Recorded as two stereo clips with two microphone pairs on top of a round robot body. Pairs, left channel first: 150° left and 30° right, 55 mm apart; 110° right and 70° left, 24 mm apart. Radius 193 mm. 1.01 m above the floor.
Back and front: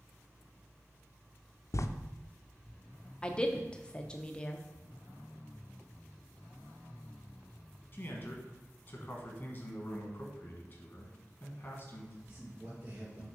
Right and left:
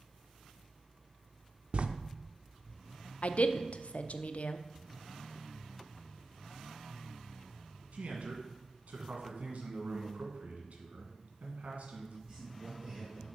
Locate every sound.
1.7 s writing: 115° left, 0.5 m
3.2 s a woman speaking: 135° right, 0.5 m
7.9 s a man speaking: 80° left, 1.5 m
12.3 s a man speaking: 20° left, 3 m